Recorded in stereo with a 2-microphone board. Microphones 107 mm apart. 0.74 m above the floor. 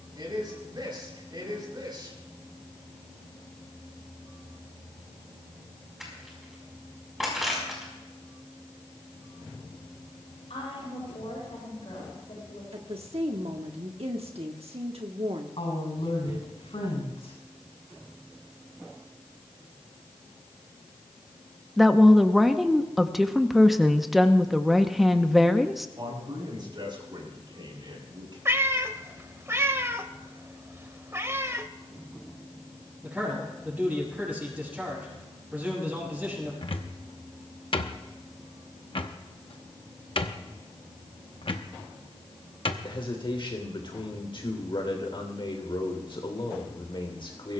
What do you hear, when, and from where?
0.1 s a man speaking: 45° right (ahead or behind), 6 m
6.0 s crushing: centre (ahead or behind), 5 m
10.5 s a woman speaking: 65° left (ahead or behind), 8.5 m
12.7 s a woman speaking: 70° right (ahead or behind), 1.2 m
15.6 s a woman speaking: 70° left (ahead or behind), 7.5 m
21.8 s a woman speaking: centre (ahead or behind), 0.8 m
26.0 s a man speaking: 45° right (ahead or behind), 8 m
28.4 s a cat meowing: 25° right (ahead or behind), 0.7 m
33.0 s a man speaking: 10° right (ahead or behind), 5.5 m
36.6 s a cupboard door: 55° left (ahead or behind), 0.9 m
42.8 s a man speaking: 50° left (ahead or behind), 3 m